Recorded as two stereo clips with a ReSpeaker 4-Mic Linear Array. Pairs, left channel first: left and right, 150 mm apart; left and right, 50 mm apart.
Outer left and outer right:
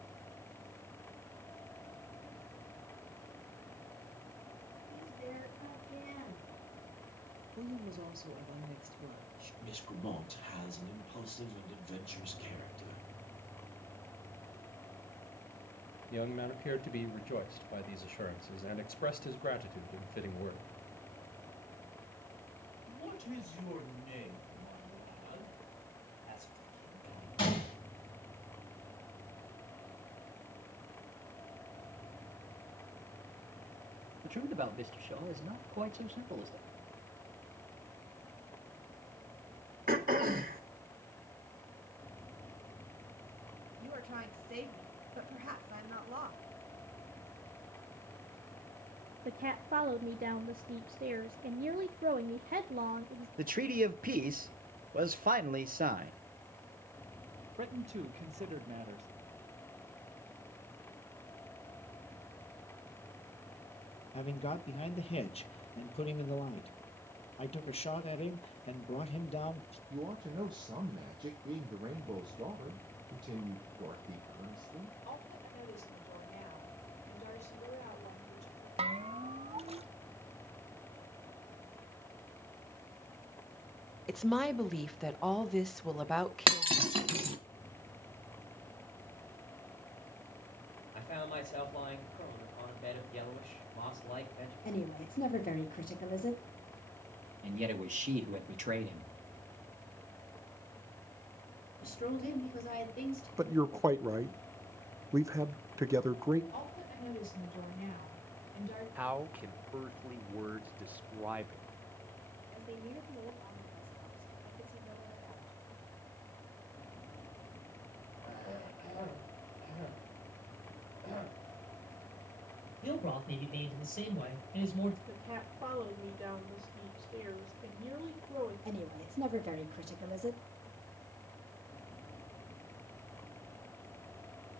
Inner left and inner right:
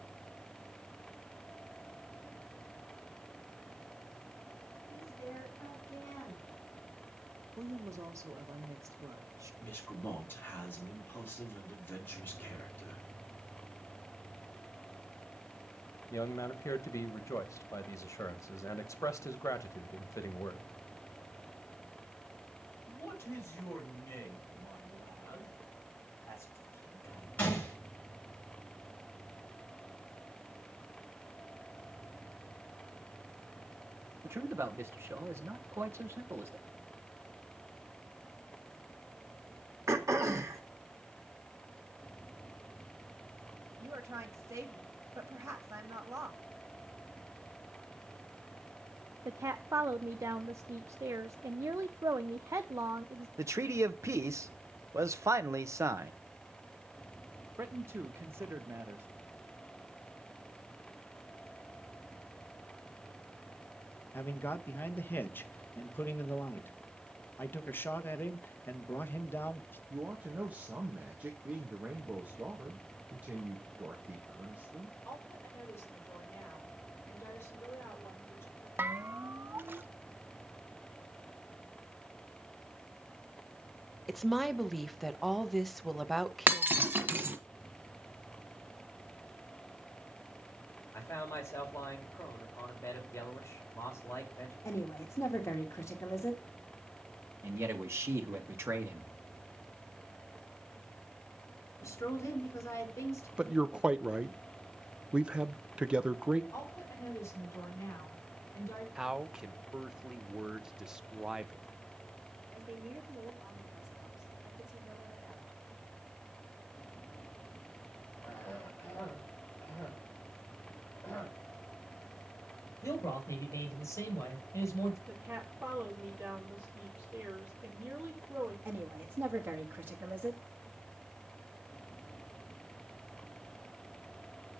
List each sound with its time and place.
4.9 s a woman speaking: 65° left (ahead or behind), 6.5 m
7.6 s a woman speaking: 75° right (ahead or behind), 1.4 m
9.6 s a man speaking: 40° left (ahead or behind), 4.5 m
16.1 s a man speaking: 80° left, 1.1 m
22.9 s a man speaking: 50° left (ahead or behind), 6 m
27.4 s a gunshot: 35° left (ahead or behind), 5.5 m
34.2 s a man speaking: 55° right (ahead or behind), 1.3 m
39.9 s throat clearing: 70° right (ahead or behind), 2 m
43.8 s a woman speaking: 70° right (ahead or behind), 2.5 m
49.2 s a woman speaking: 75° right (ahead or behind), 0.6 m
53.4 s a man speaking: 70° right (ahead or behind), 0.9 m
57.6 s a man speaking: 50° right (ahead or behind), 1.1 m
64.1 s a man speaking: 40° left (ahead or behind), 0.9 m
69.9 s a man speaking: 30° right (ahead or behind), 1.7 m
75.0 s a woman speaking: 50° left (ahead or behind), 6.5 m
78.8 s a bell: 45° right (ahead or behind), 0.5 m
84.1 s a woman speaking: centre (ahead or behind), 0.9 m
86.5 s breaking glass: 40° right (ahead or behind), 1.5 m
90.9 s a man speaking: 55° left (ahead or behind), 4 m
94.7 s a woman speaking: 70° left (ahead or behind), 1.6 m
97.4 s a man speaking: 55° right (ahead or behind), 2 m
101.8 s a woman speaking: 70° left (ahead or behind), 3.5 m
103.4 s a man speaking: 20° right (ahead or behind), 0.8 m
106.5 s a woman speaking: 65° left (ahead or behind), 3 m
109.0 s a man speaking: 10° right (ahead or behind), 0.8 m
112.5 s a woman speaking: 15° right (ahead or behind), 3.5 m
118.2 s a cough: 30° left (ahead or behind), 4.5 m
122.8 s a man speaking: 70° left (ahead or behind), 5 m
125.1 s a woman speaking: 25° right (ahead or behind), 2.5 m
128.7 s a woman speaking: 40° right (ahead or behind), 3 m